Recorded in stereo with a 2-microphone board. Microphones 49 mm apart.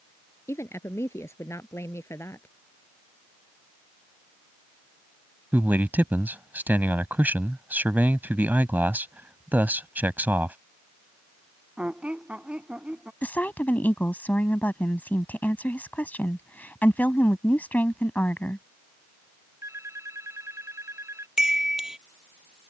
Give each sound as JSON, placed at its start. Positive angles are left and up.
{"t": 0.5, "sound": "a woman speaking", "side_deg": 70}
{"t": 5.5, "sound": "a man speaking", "side_deg": -40}
{"t": 11.8, "sound": "a squeak", "side_deg": -25}
{"t": 13.2, "sound": "a woman speaking", "side_deg": 35}
{"t": 19.6, "sound": "a phone ringing", "side_deg": -75}
{"t": 21.4, "sound": "a chime", "side_deg": -10}